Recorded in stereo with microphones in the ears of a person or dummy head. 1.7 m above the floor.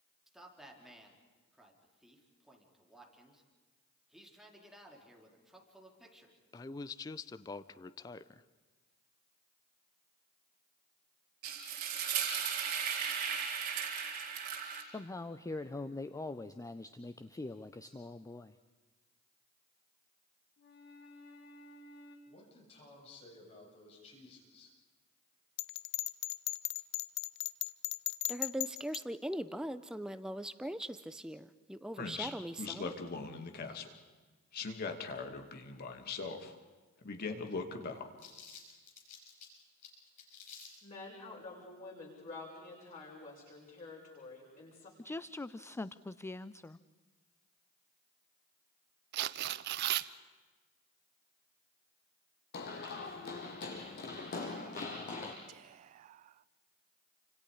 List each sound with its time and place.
0.3 s a man speaking: 5° right (ahead or behind), 4 m
6.5 s a man speaking: 20° left (ahead or behind), 0.8 m
11.4 s frying: 45° right (ahead or behind), 2 m
14.9 s a man speaking: 20° left (ahead or behind), 0.6 m
20.6 s a flute: 55° left (ahead or behind), 3.5 m
22.3 s a man speaking: 35° left (ahead or behind), 8 m
25.6 s a bell: 65° left (ahead or behind), 0.7 m
28.3 s a woman speaking: 5° right (ahead or behind), 0.7 m
32.0 s a man speaking: 55° left (ahead or behind), 2.5 m
38.2 s crumpling: 45° left (ahead or behind), 6 m
40.8 s a woman speaking: 45° left (ahead or behind), 6 m
45.0 s a woman speaking: 15° left (ahead or behind), 0.5 m
49.1 s tearing paper: 60° right (ahead or behind), 0.7 m
52.5 s running footsteps: 55° left (ahead or behind), 3 m; by 55.3 s 40° left (ahead or behind), 3 m
55.5 s whispering: 40° right (ahead or behind), 0.5 m